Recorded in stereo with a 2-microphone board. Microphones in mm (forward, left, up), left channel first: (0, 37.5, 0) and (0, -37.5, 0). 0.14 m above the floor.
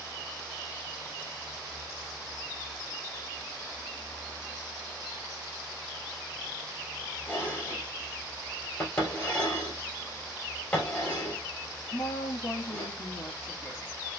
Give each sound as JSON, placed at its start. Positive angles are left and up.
{"t": 7.3, "sound": "dishes clattering", "side_deg": 25, "distance_m": 1.7}
{"t": 11.9, "sound": "a woman speaking", "side_deg": 40, "distance_m": 1.7}